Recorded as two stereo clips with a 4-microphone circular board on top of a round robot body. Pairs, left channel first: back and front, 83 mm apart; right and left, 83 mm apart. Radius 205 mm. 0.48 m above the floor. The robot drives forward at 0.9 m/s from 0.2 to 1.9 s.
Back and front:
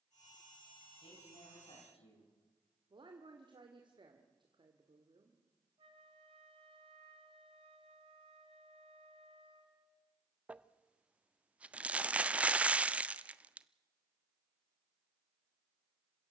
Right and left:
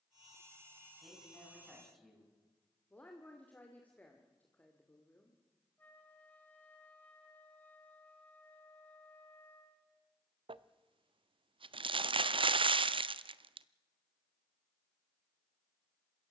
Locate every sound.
1.0 s a man speaking: 175° left, 5.5 m
2.9 s a woman speaking: 20° right, 2 m
5.8 s a flute: 20° right, 1.3 m
10.5 s crumpling: 75° left, 0.6 m